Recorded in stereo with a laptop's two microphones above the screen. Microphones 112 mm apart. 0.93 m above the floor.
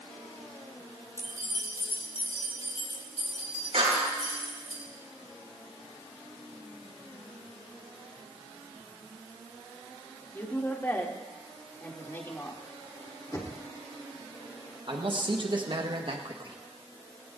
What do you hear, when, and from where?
1.2 s keys jangling: 30° right (ahead or behind), 2.5 m; by 4.7 s 85° right, 5 m
3.7 s a clap: 75° right (ahead or behind), 6.5 m
10.3 s a woman speaking: 20° left (ahead or behind), 2.5 m
13.3 s knocking: 35° left (ahead or behind), 1.7 m
14.9 s a man speaking: 45° right (ahead or behind), 1.3 m